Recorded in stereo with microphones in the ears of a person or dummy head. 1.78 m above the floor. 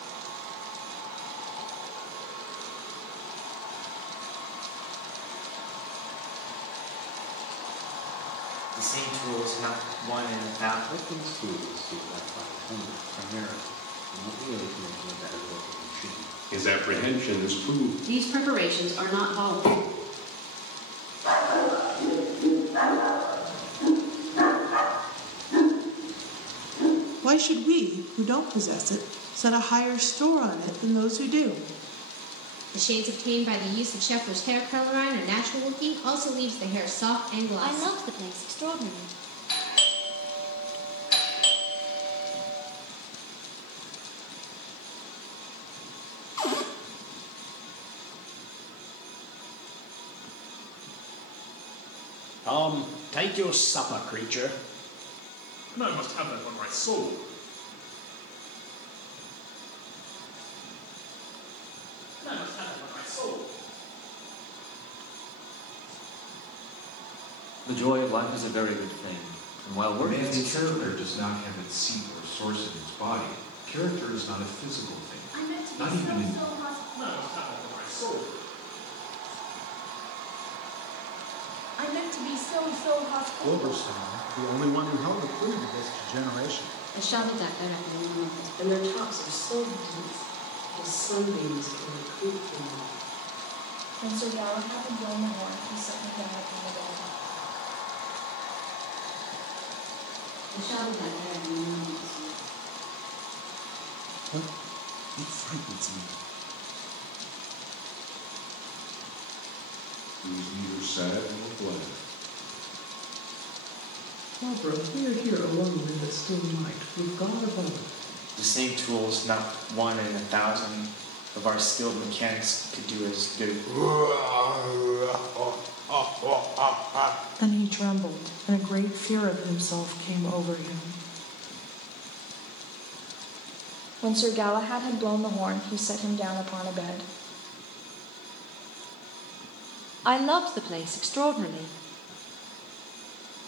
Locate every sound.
8.8 s a man speaking: 20° left (ahead or behind), 3.5 m
10.9 s a man speaking: 15° left (ahead or behind), 1.4 m
16.5 s a man speaking: 40° left (ahead or behind), 1.4 m
18.1 s a woman speaking: 5° right (ahead or behind), 2 m
19.6 s breathing: 25° left (ahead or behind), 0.6 m
21.2 s a dog barking: 45° left (ahead or behind), 2.5 m
27.2 s a woman speaking: 85° right, 0.6 m
32.7 s a woman speaking: 60° right (ahead or behind), 0.6 m
37.6 s a woman speaking: 25° right (ahead or behind), 0.6 m
39.5 s a doorbell: 30° left (ahead or behind), 3 m
46.4 s a cupboard door: 25° left (ahead or behind), 0.6 m
52.5 s a man speaking: 10° left (ahead or behind), 1.0 m
55.7 s a man speaking: 50° left (ahead or behind), 1.3 m
62.2 s a man speaking: 25° left (ahead or behind), 3.5 m
67.7 s a man speaking: 30° left (ahead or behind), 0.8 m
70.0 s a man speaking: 60° left (ahead or behind), 1.8 m
75.3 s a woman speaking: 75° left (ahead or behind), 4 m
77.0 s a man speaking: 55° left (ahead or behind), 3 m
81.8 s a woman speaking: 45° right (ahead or behind), 0.8 m
83.4 s a man speaking: 75° right (ahead or behind), 1.0 m
86.9 s a woman speaking: 80° left, 0.9 m
88.6 s a woman speaking: 70° left (ahead or behind), 4.5 m
94.0 s a woman speaking: 25° right (ahead or behind), 0.8 m
100.5 s a woman speaking: 35° left (ahead or behind), 4 m
104.3 s a man speaking: 80° right, 0.8 m
110.2 s a man speaking: 70° left (ahead or behind), 0.9 m
114.4 s a woman speaking: 50° left (ahead or behind), 1.2 m
118.4 s a man speaking: 30° right (ahead or behind), 1.4 m
123.7 s laughter: 30° right (ahead or behind), 0.6 m
127.4 s a woman speaking: 20° left (ahead or behind), 0.6 m
134.0 s a woman speaking: centre (ahead or behind), 0.9 m
140.1 s a woman speaking: 5° right (ahead or behind), 0.6 m